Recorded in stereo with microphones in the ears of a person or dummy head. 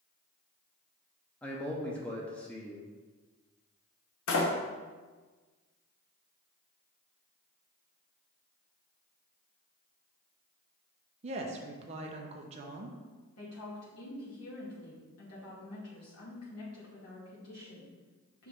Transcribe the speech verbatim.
I am always glad to see you. Yes, replied Uncle John. They talked incoherently and about matters unconnected with our condition.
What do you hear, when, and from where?
1.4 s a man speaking: 5° left (ahead or behind), 0.7 m
4.3 s a door slam: 75° left (ahead or behind), 0.9 m
11.2 s a woman speaking: 35° right (ahead or behind), 0.8 m
13.4 s a woman speaking: 75° left (ahead or behind), 2 m